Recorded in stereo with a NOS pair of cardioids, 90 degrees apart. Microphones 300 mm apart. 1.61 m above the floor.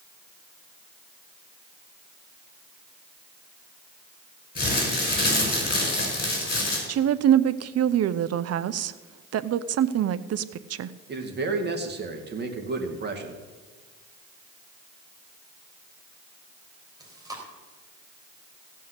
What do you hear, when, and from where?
4.5 s crumpling: 30° left, 5 m
6.9 s a woman speaking: 55° right, 0.7 m
11.1 s a man speaking: 35° right, 2.5 m
17.0 s chewing: 10° right, 4 m